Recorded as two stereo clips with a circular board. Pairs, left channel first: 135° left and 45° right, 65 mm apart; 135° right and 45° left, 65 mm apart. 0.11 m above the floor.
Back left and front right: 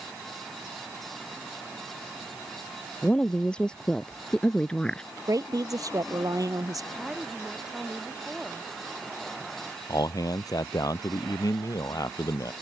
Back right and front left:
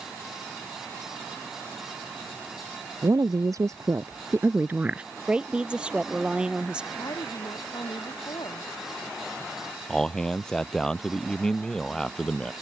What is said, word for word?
One of these was Quilp, the ugly dwarf. Great beads of sweat were lying on his... How did you not tell me before? All hands sat down to the evening meal after the mess.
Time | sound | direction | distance
3.0 | a woman speaking | 60° left | ?
5.3 | a woman speaking | 30° right | ?
6.9 | a woman speaking | 135° right | ?
9.9 | a man speaking | 145° left | ?